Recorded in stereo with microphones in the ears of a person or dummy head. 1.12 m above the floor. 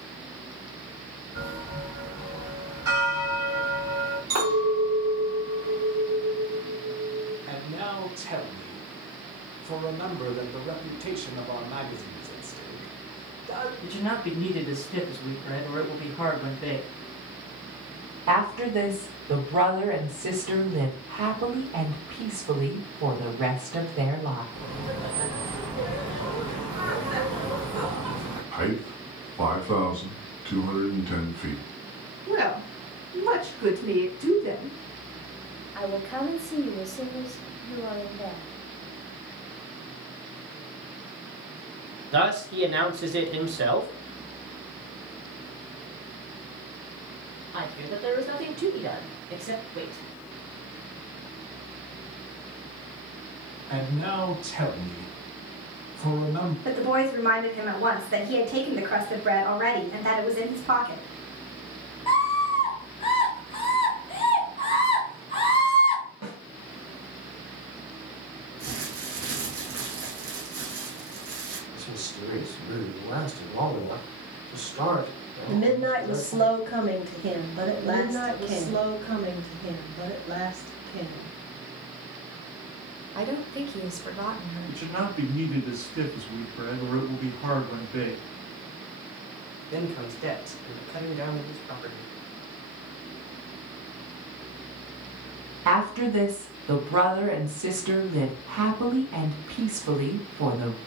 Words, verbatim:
And now tell me, for remember that the reputation of our magazine is at stake. It should not be kneaded as stiff as wheat bread, or it will be hard when baked. After this, the brother and sister lived happily and peacefully for the rest of their lives. Height, five thousand two hundred ten feet. Well, much good may it do them. I will come and see you as soon as you are in bed. Thus he announces it himself. I fear that there is nothing to be done, except wait. And now tell me, for remember... But the boys reminded him at once that he had taken the crust of bread already, and that it was in his pocket. This mysterious mood lasted long enough to start. The midnight was slow coming to him, but at last midnight was came. slow coming to him, but at last came. I don't think he has forgotten her. It should not be kneaded as stiff as wheat bread, or it will be hard when baked. Then comes debts and the cutting down of his property. After this, the brother and sister lived happily and peacefully for the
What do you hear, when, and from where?
1.4 s a bell: 75° right (ahead or behind), 1.5 m
4.3 s a clink: 70° right (ahead or behind), 1.6 m
7.5 s a man speaking: 25° right (ahead or behind), 0.8 m
13.8 s a man speaking: 5° left (ahead or behind), 0.8 m
18.3 s a woman speaking: 55° right (ahead or behind), 1.3 m
24.5 s laughter: 20° right (ahead or behind), 1.4 m
28.5 s a man speaking: 20° right (ahead or behind), 1.4 m
32.3 s a woman speaking: 65° right (ahead or behind), 1.5 m
35.8 s a woman speaking: centre (ahead or behind), 0.6 m
42.1 s a man speaking: 50° right (ahead or behind), 0.8 m
47.5 s a woman speaking: 45° right (ahead or behind), 0.8 m
53.7 s a man speaking: 85° right, 1.8 m
56.6 s a woman speaking: 50° right (ahead or behind), 1.4 m
62.1 s a scream: 25° left (ahead or behind), 0.6 m
66.2 s a snare drum: 60° right (ahead or behind), 1.0 m
68.6 s crumpling: 75° right (ahead or behind), 1.2 m
71.7 s a man speaking: 50° right (ahead or behind), 1.3 m
75.5 s a woman speaking: 40° right (ahead or behind), 0.6 m
77.8 s a woman speaking: 45° right (ahead or behind), 0.6 m
83.2 s a woman speaking: 20° right (ahead or behind), 0.6 m
84.7 s a man speaking: 65° right (ahead or behind), 1.2 m
89.7 s a man speaking: 55° right (ahead or behind), 1.3 m
95.7 s a woman speaking: 80° right, 1.0 m